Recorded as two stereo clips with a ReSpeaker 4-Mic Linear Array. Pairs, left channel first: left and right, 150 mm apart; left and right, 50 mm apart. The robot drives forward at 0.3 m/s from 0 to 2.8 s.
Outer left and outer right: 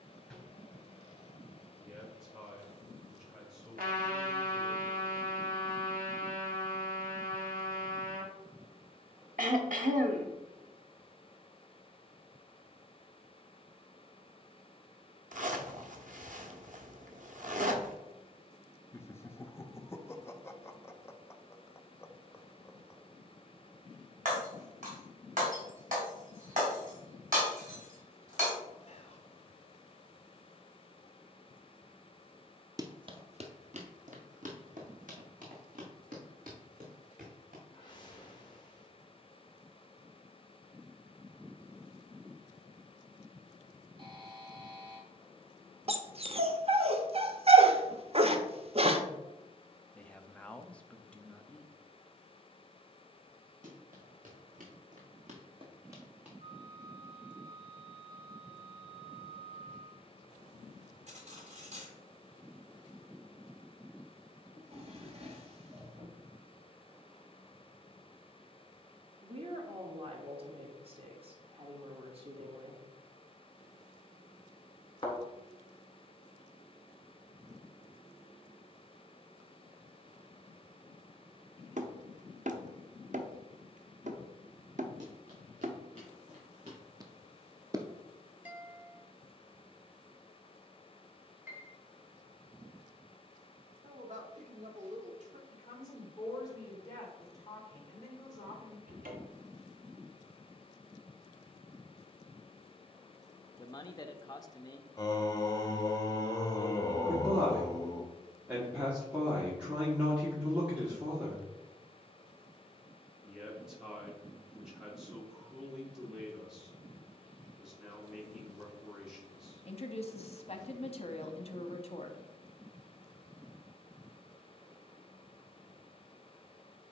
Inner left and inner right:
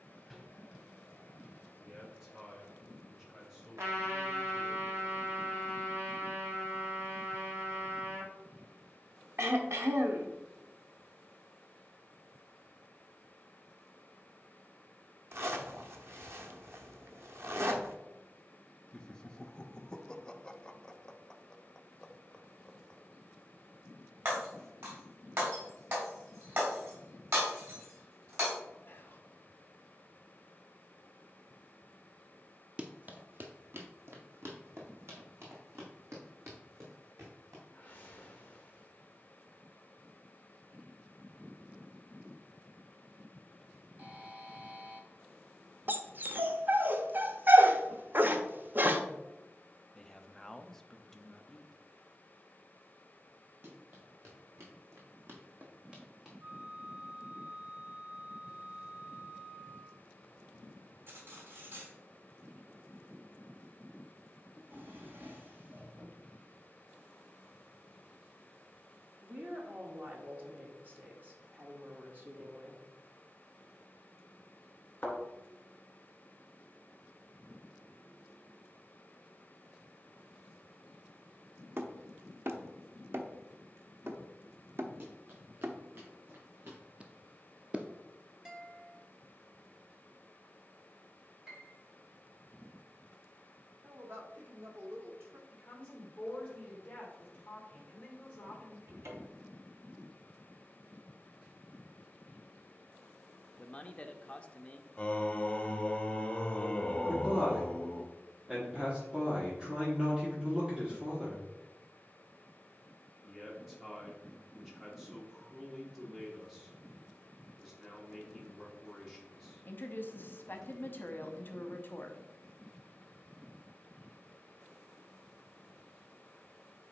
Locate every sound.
0.3 s a whoosh: centre (ahead or behind), 1.2 m
1.8 s a man speaking: 5° right (ahead or behind), 1.8 m
3.8 s a trumpet: 80° right, 1.6 m
9.4 s throat clearing: 70° right (ahead or behind), 0.8 m
15.3 s a zipper: 65° right (ahead or behind), 0.8 m
18.9 s laughter: 15° left (ahead or behind), 0.5 m
24.2 s breaking glass: 65° right (ahead or behind), 3 m
28.9 s whispering: 40° left (ahead or behind), 1.0 m
32.8 s running footsteps: 25° right (ahead or behind), 0.7 m; by 37.6 s 80° right, 3 m
37.7 s a whoosh: 30° left (ahead or behind), 1.3 m
44.0 s a buzzer: 30° right (ahead or behind), 2.0 m
45.9 s a dog barking: 45° right (ahead or behind), 0.6 m
50.0 s a man speaking: 10° left (ahead or behind), 0.6 m
53.6 s running footsteps: 60° right (ahead or behind), 3 m; by 56.3 s 5° right (ahead or behind), 2 m
56.4 s a flute: 35° right (ahead or behind), 0.7 m
61.1 s cutlery clinking: 55° right (ahead or behind), 1.8 m
64.5 s a drawer: 50° right (ahead or behind), 1.6 m
69.2 s a woman speaking: 40° right (ahead or behind), 1.3 m
75.0 s a thud: 35° left (ahead or behind), 2 m
81.8 s hammering: 60° right (ahead or behind), 0.7 m
85.0 s running footsteps: 50° right (ahead or behind), 3 m
87.0 s footsteps: 25° right (ahead or behind), 0.7 m
88.5 s a guitar: 10° right (ahead or behind), 1.0 m
91.5 s a piano: 10° right (ahead or behind), 1.7 m
93.8 s a woman speaking: 55° right (ahead or behind), 1.4 m
95.5 s a woman speaking: 25° left (ahead or behind), 2.5 m
98.9 s a cupboard door: 75° right (ahead or behind), 1.2 m
103.6 s a man speaking: 25° left (ahead or behind), 0.5 m
105.0 s singing: 25° left (ahead or behind), 0.5 m
107.1 s a man speaking: 10° right (ahead or behind), 1.3 m
113.2 s a man speaking: 5° right (ahead or behind), 1.2 m
119.7 s a woman speaking: 45° left (ahead or behind), 0.8 m